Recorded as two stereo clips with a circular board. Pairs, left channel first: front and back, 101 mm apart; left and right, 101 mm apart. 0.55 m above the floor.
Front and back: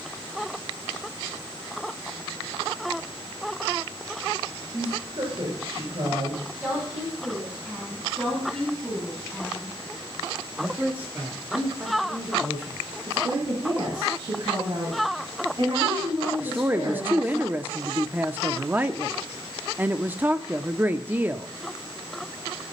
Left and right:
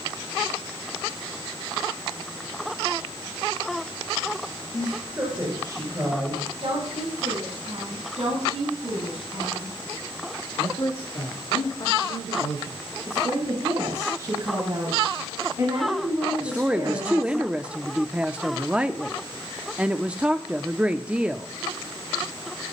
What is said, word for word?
Perfect, she cried. Don't be foolish, Tom. Don't be foolish, Tom. Efforts are unquestionably over. It's going to hit us, she called out. And I the story was too interesting to be passed over lightly, and it was talked of a great deal.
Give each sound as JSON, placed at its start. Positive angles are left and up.
{"t": 4.7, "sound": "a woman speaking", "azimuth_deg": -145, "distance_m": 6.0}
{"t": 6.6, "sound": "a woman speaking", "azimuth_deg": -100, "distance_m": 6.5}
{"t": 8.2, "sound": "a woman speaking", "azimuth_deg": -85, "distance_m": 8.5}
{"t": 10.6, "sound": "a man speaking", "azimuth_deg": 110, "distance_m": 1.8}
{"t": 13.1, "sound": "a woman speaking", "azimuth_deg": -135, "distance_m": 6.5}
{"t": 16.4, "sound": "a woman speaking", "azimuth_deg": -150, "distance_m": 0.6}